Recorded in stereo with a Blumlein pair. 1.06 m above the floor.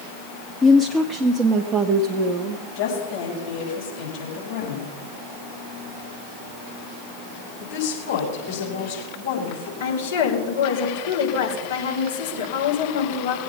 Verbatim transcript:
The instructions of my father's will. Just then Beatrice entered the room. This foot is a most wonderful. I'm sure that the boys are truly blessed by having a sister always at home to walk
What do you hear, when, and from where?
0.6 s a woman speaking: 10° left, 0.6 m; by 2.6 s 25° right, 1.5 m
2.8 s a woman speaking: 60° left, 6 m
7.6 s a woman speaking: 55° left, 6 m
9.8 s a woman speaking: 60° left, 4 m